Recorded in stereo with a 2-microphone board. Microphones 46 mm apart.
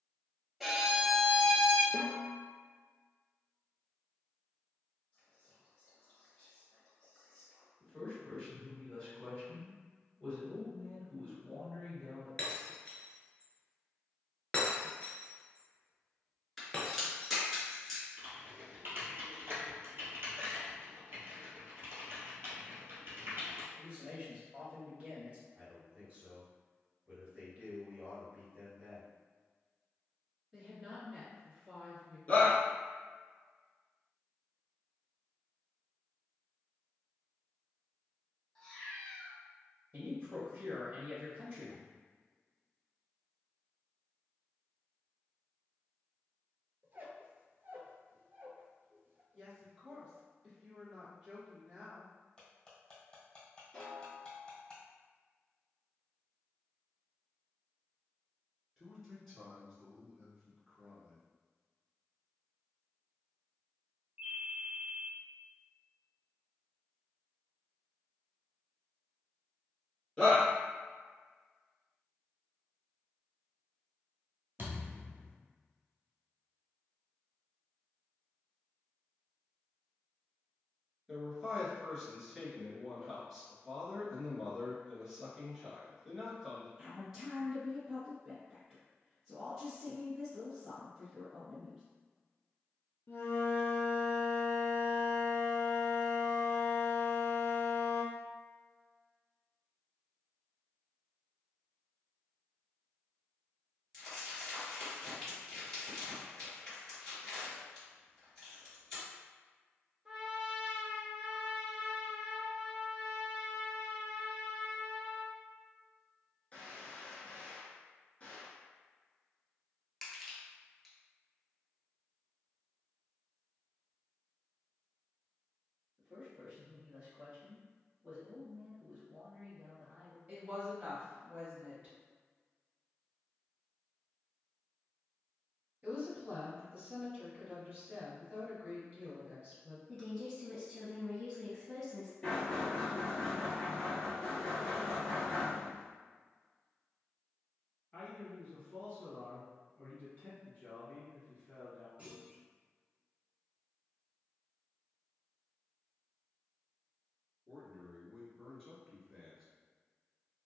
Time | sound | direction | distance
0.6 | a violin | 5° right (ahead or behind) | 0.8 m
1.9 | a snare drum | 40° right (ahead or behind) | 0.5 m
5.1 | whispering | 20° left (ahead or behind) | 1.3 m
7.8 | a man speaking | 15° left (ahead or behind) | 1.8 m
12.4 | breaking glass | 25° left (ahead or behind) | 0.6 m
16.6 | a crack | 5° left (ahead or behind) | 1.2 m
18.2 | typing on a keyboard | 55° right (ahead or behind) | 1.0 m
23.8 | a man speaking | 30° right (ahead or behind) | 1.7 m
25.6 | a man speaking | 30° right (ahead or behind) | 1.9 m
30.5 | a woman speaking | 15° right (ahead or behind) | 1.8 m
32.3 | a shout | 35° left (ahead or behind) | 1.2 m
38.5 | a cat meowing | 15° left (ahead or behind) | 1.4 m
39.9 | a man speaking | 35° right (ahead or behind) | 1.7 m
46.8 | a squeak | 50° right (ahead or behind) | 0.5 m
49.4 | a woman speaking | 20° right (ahead or behind) | 1.4 m
52.4 | cutlery clinking | 20° left (ahead or behind) | 1.6 m
53.7 | a snare drum | 15° left (ahead or behind) | 1.4 m
58.8 | a man speaking | 5° right (ahead or behind) | 1.1 m
64.2 | a ringtone | 40° right (ahead or behind) | 1.2 m
70.2 | a shout | 20° left (ahead or behind) | 1.3 m
74.6 | a thud | 45° right (ahead or behind) | 1.0 m
81.1 | a man speaking | 10° right (ahead or behind) | 1.2 m
86.8 | a woman speaking | 10° right (ahead or behind) | 1.1 m
93.1 | a flute | 65° left (ahead or behind) | 0.6 m
103.9 | crumpling | 10° left (ahead or behind) | 2.0 m
110.0 | a trumpet | 15° right (ahead or behind) | 0.7 m
116.5 | a gunshot | 30° left (ahead or behind) | 0.9 m
120.0 | crushing | 5° left (ahead or behind) | 0.8 m
126.0 | a man speaking | 25° right (ahead or behind) | 1.3 m
130.3 | a woman speaking | 30° right (ahead or behind) | 1.4 m
135.8 | a woman speaking | 35° right (ahead or behind) | 2.0 m
139.9 | a woman speaking | 10° left (ahead or behind) | 1.4 m
142.2 | knocking | 20° left (ahead or behind) | 1.6 m
147.9 | a man speaking | 40° left (ahead or behind) | 1.6 m
152.0 | a clunk | 35° right (ahead or behind) | 1.3 m
157.5 | a man speaking | 10° left (ahead or behind) | 1.8 m